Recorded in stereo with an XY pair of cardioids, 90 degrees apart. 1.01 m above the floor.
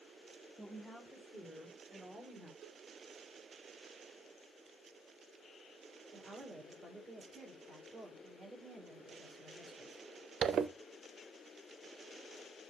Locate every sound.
0.6 s a woman speaking: 20° right, 4.5 m; by 2.5 s straight ahead, 4.5 m
2.6 s a cowbell: 55° right, 2.0 m
6.1 s a woman speaking: 40° right, 3.5 m
10.4 s a zipper: 65° right, 0.5 m